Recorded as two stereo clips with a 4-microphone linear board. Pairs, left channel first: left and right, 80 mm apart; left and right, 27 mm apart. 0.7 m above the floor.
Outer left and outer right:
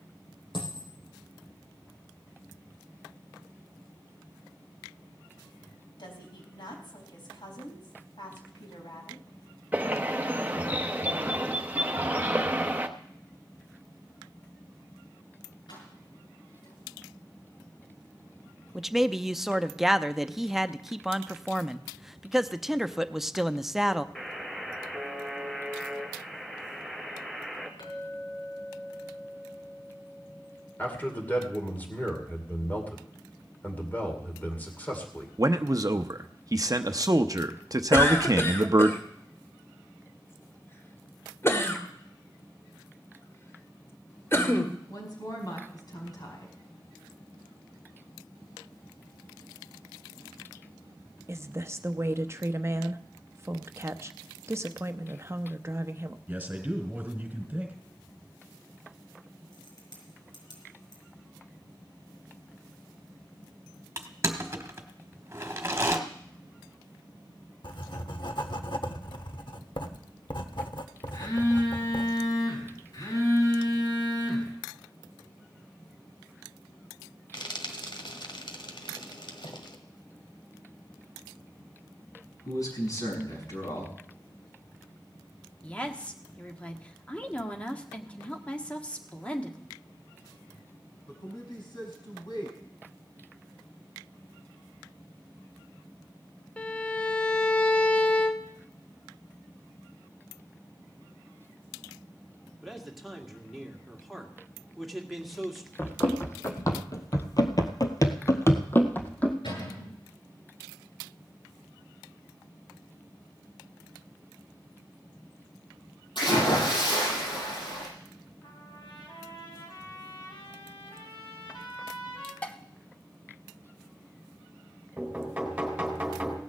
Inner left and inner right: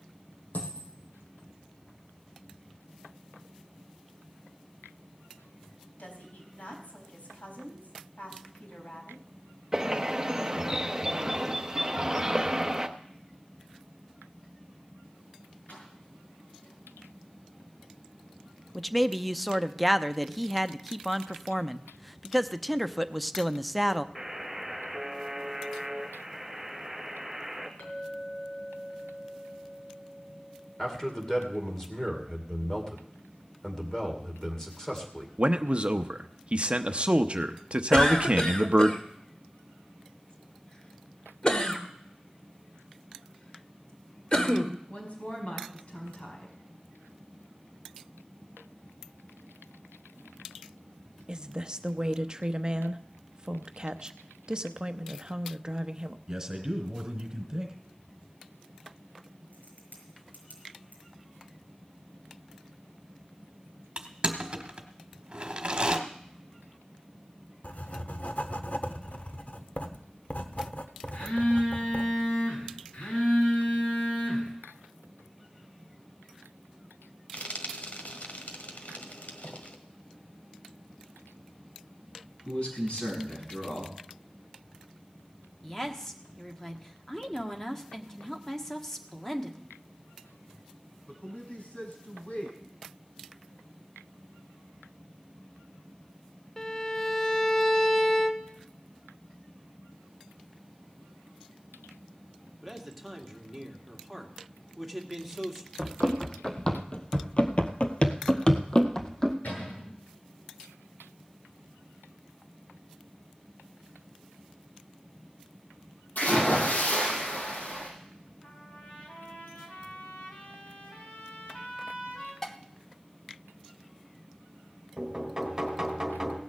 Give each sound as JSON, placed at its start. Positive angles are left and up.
{"t": 0.5, "sound": "a dropped coin", "side_deg": 75, "distance_m": 4.5}
{"t": 6.0, "sound": "a woman speaking", "side_deg": 80, "distance_m": 4.5}
{"t": 9.7, "sound": "a bird", "side_deg": -20, "distance_m": 0.8}
{"t": 15.7, "sound": "keys jangling", "side_deg": 70, "distance_m": 7.0}
{"t": 18.8, "sound": "a man speaking", "side_deg": -5, "distance_m": 0.6}
{"t": 24.1, "sound": "a buzzer", "side_deg": 0, "distance_m": 1.5}
{"t": 27.8, "sound": "a clink", "side_deg": 75, "distance_m": 4.0}
{"t": 30.8, "sound": "a man speaking", "side_deg": 20, "distance_m": 2.5}
{"t": 35.4, "sound": "a man speaking", "side_deg": -45, "distance_m": 0.6}
{"t": 37.9, "sound": "a cough", "side_deg": 35, "distance_m": 2.0}
{"t": 44.9, "sound": "a woman speaking", "side_deg": 55, "distance_m": 4.5}
{"t": 51.3, "sound": "a woman speaking", "side_deg": -35, "distance_m": 0.7}
{"t": 56.3, "sound": "a man speaking", "side_deg": -20, "distance_m": 3.0}
{"t": 59.5, "sound": "a crack", "side_deg": 80, "distance_m": 5.0}
{"t": 64.0, "sound": "crushing", "side_deg": -35, "distance_m": 1.4}
{"t": 67.6, "sound": "writing", "side_deg": 75, "distance_m": 0.9}
{"t": 71.1, "sound": "a phone buzzing", "side_deg": 55, "distance_m": 6.5}
{"t": 77.3, "sound": "frying", "side_deg": 75, "distance_m": 1.5}
{"t": 82.5, "sound": "a man speaking", "side_deg": 50, "distance_m": 5.5}
{"t": 85.6, "sound": "a woman speaking", "side_deg": 15, "distance_m": 1.4}
{"t": 91.1, "sound": "a man speaking", "side_deg": 75, "distance_m": 4.0}
{"t": 96.6, "sound": "a violin", "side_deg": 15, "distance_m": 0.8}
{"t": 102.6, "sound": "a man speaking", "side_deg": 0, "distance_m": 2.0}
{"t": 105.8, "sound": "running footsteps", "side_deg": 30, "distance_m": 2.0}
{"t": 109.4, "sound": "a cupboard door", "side_deg": 85, "distance_m": 10.0}
{"t": 116.2, "sound": "a splash", "side_deg": 80, "distance_m": 8.0}
{"t": 118.4, "sound": "a trumpet", "side_deg": 80, "distance_m": 5.5}
{"t": 122.4, "sound": "dishes clattering", "side_deg": 20, "distance_m": 0.9}
{"t": 125.0, "sound": "knocking", "side_deg": -15, "distance_m": 3.0}